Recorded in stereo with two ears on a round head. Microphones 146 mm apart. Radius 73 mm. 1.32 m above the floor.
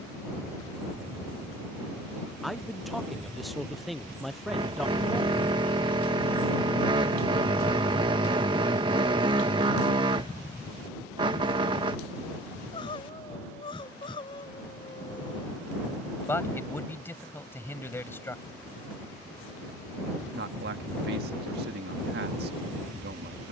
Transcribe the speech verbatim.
I've been talking of this sort of thing with my friend Doctor Morgan. But it would be difficult to hinder their destruction. Not blacking faces or sitting on hats, don't let it go.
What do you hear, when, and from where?
2.4 s a man speaking: centre (ahead or behind)
4.5 s a drill: 30° right (ahead or behind)
12.5 s crying: 30° left (ahead or behind)
16.3 s a man speaking: 15° left (ahead or behind)
20.3 s a man speaking: 70° right (ahead or behind)